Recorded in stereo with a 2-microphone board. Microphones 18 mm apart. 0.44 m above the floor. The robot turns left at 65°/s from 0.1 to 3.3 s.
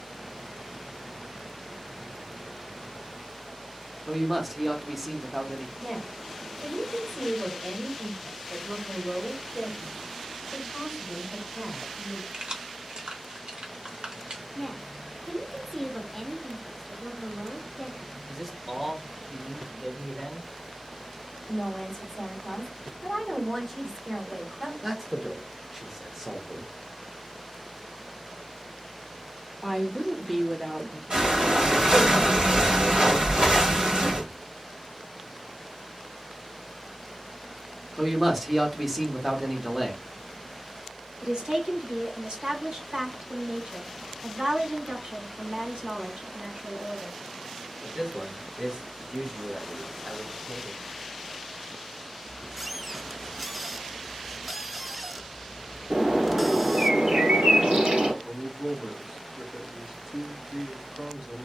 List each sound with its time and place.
4.1 s a man speaking: 15° right (ahead or behind), 0.7 m
5.8 s a woman speaking: centre (ahead or behind), 1.7 m
12.3 s keys jangling: 55° right (ahead or behind), 0.8 m
14.6 s a woman speaking: 5° left (ahead or behind), 0.8 m
18.3 s a man speaking: 15° right (ahead or behind), 1.1 m
21.4 s a woman speaking: centre (ahead or behind), 1.8 m
24.8 s a man speaking: 10° right (ahead or behind), 0.8 m
29.6 s a woman speaking: 5° right (ahead or behind), 0.8 m
31.1 s breathing: 50° right (ahead or behind), 2.0 m
38.0 s a man speaking: 15° right (ahead or behind), 0.9 m
41.2 s a woman speaking: 55° right (ahead or behind), 1.8 m
47.8 s a man speaking: 60° right (ahead or behind), 1.6 m
52.2 s a squeak: 5° right (ahead or behind), 0.5 m
55.9 s a bird: 70° right (ahead or behind), 1.5 m
58.2 s a man speaking: 30° right (ahead or behind), 1.9 m